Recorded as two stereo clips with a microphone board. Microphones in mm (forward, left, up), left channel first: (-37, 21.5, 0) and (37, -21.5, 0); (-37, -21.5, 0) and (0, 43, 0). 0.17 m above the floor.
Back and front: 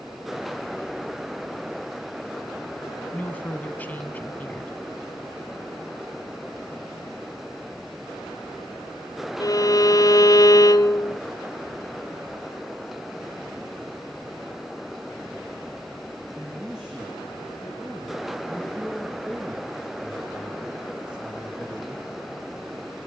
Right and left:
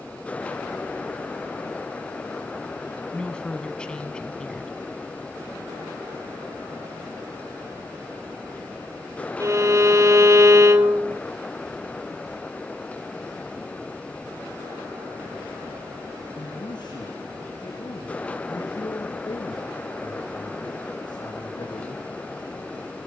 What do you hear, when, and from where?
3.1 s a woman speaking: straight behind, 1.3 m
9.4 s a violin: 105° left, 1.4 m
16.4 s a man speaking: 115° right, 10 m